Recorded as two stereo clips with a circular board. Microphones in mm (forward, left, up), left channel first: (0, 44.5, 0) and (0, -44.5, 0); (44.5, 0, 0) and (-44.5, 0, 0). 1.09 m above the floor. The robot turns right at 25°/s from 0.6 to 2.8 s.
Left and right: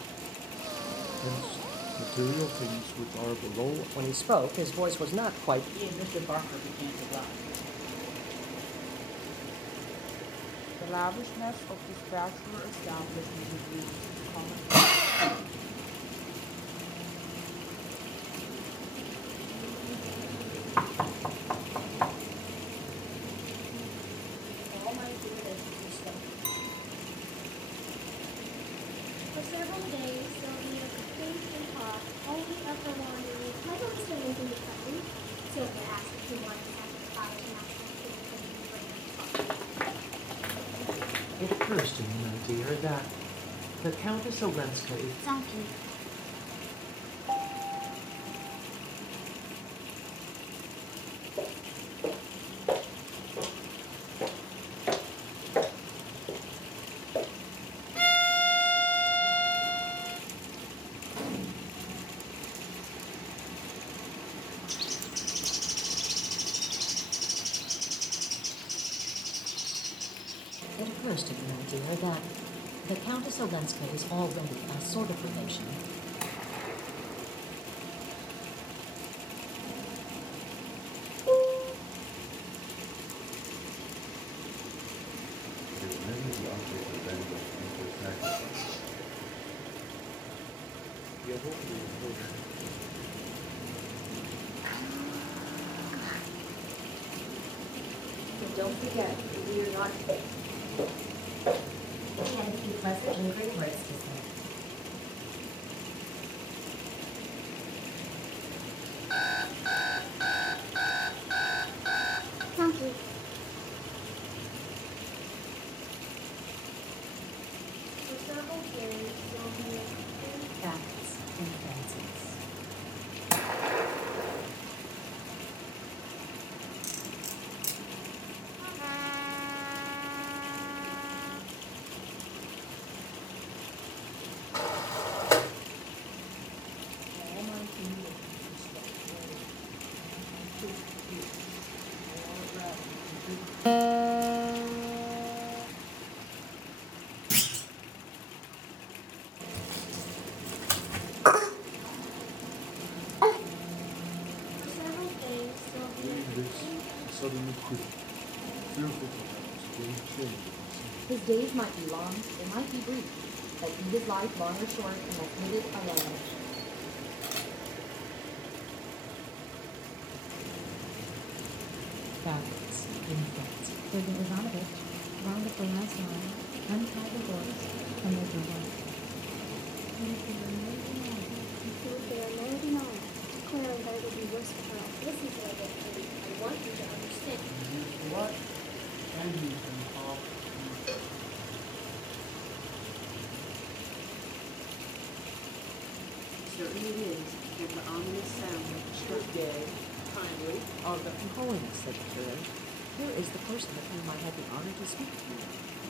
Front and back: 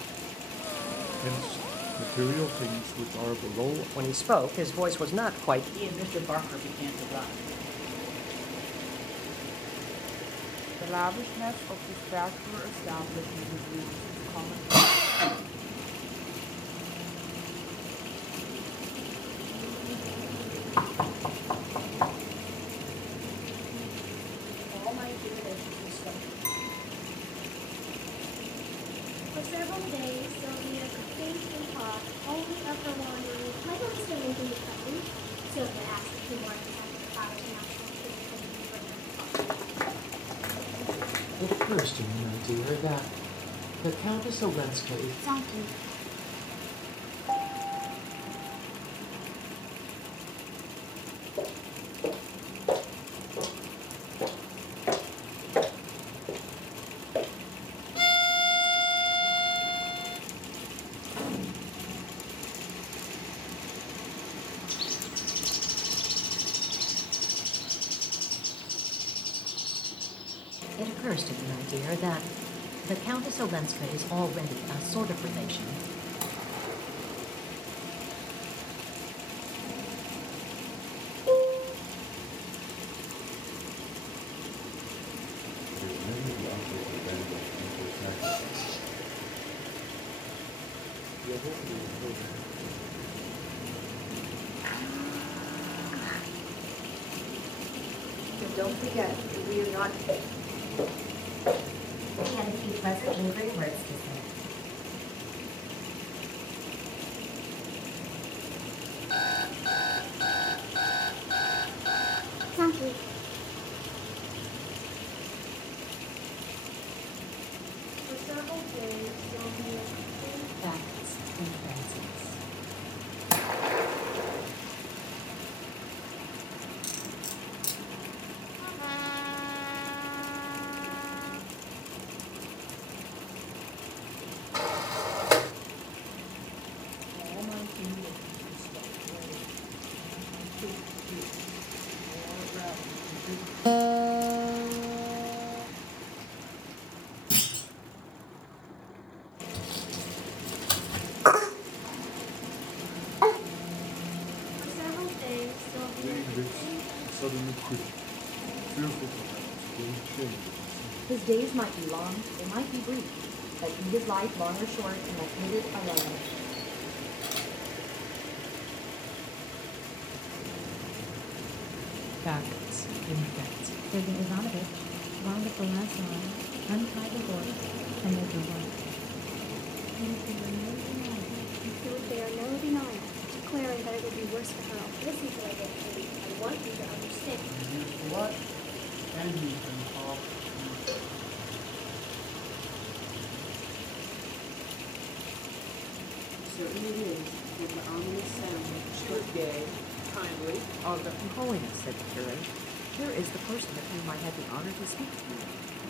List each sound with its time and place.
1.2 s a man speaking: 90° left, 0.5 m; by 3.9 s 130° left, 0.5 m
4.0 s a man speaking: 100° right, 0.7 m
5.7 s a man speaking: 95° right, 2.5 m
10.8 s a woman speaking: 115° left, 0.7 m
14.7 s a drill: 145° right, 2 m
20.8 s knocking: 15° left, 0.7 m
24.7 s a woman speaking: 80° right, 3 m
26.4 s a clink: 55° left, 0.6 m
29.4 s a woman speaking: 115° right, 2 m
33.6 s a woman speaking: 135° right, 4 m
39.3 s a rattle: 25° left, 0.7 m
41.4 s a woman speaking: 20° left, 1.0 m
45.2 s a woman speaking: 170° left, 0.9 m
47.3 s a piano: 115° right, 1.7 m
51.4 s footsteps: 20° right, 2.5 m; by 57.3 s 120° left, 1.5 m
58.0 s a violin: 15° left, 0.6 m
61.0 s a gunshot: 120° right, 1.9 m
64.7 s a bird: straight ahead, 0.7 m
70.8 s a woman speaking: 105° left, 0.9 m
76.2 s a gunshot: 170° left, 1.5 m
81.3 s a piano: 165° left, 1.3 m
85.7 s a man speaking: 10° right, 2.5 m
88.2 s a gasp: 45° right, 3 m
91.2 s a man speaking: 170° left, 1.2 m
94.6 s a blender: 55° right, 1.5 m
98.4 s a woman speaking: 80° right, 2.5 m
100.1 s footsteps: 70° right, 5 m; by 103.2 s 75° right, 3.5 m
102.2 s a woman speaking: 75° right, 5.5 m
109.1 s an alarm clock: 5° left, 1.9 m
112.5 s a woman speaking: 135° right, 0.5 m
118.1 s a woman speaking: 135° right, 2.5 m
120.6 s a woman speaking: 30° right, 2.5 m
123.3 s a gunshot: 140° right, 1.4 m
126.8 s cutlery clinking: 35° right, 1.4 m
128.6 s a trumpet: 40° right, 1.0 m
134.5 s a sliding door: 135° left, 1.4 m
137.2 s a woman speaking: 120° right, 1.6 m
143.7 s a guitar: 165° right, 0.6 m
147.3 s a clunk: 5° left, 1.6 m
149.5 s sawing: 30° right, 1.7 m
151.2 s a baby crying: 130° right, 0.8 m
154.6 s a woman speaking: 115° left, 1.5 m
156.0 s a man speaking: 65° right, 1.5 m
161.1 s a woman speaking: 130° right, 1.7 m
165.9 s a camera shutter: 145° right, 2 m
172.2 s a woman speaking: 100° right, 1.1 m
173.9 s a woman speaking: 115° right, 0.6 m
180.0 s a woman speaking: 145° right, 0.9 m
181.8 s a woman speaking: 85° left, 0.9 m
185.0 s a woman speaking: 105° right, 3.5 m
187.5 s a man speaking: 95° right, 4.5 m
190.9 s a cowbell: 165° left, 1.2 m
196.5 s a woman speaking: straight ahead, 1.9 m
198.9 s a woman speaking: 125° left, 1.2 m
201.2 s a woman speaking: 70° right, 0.8 m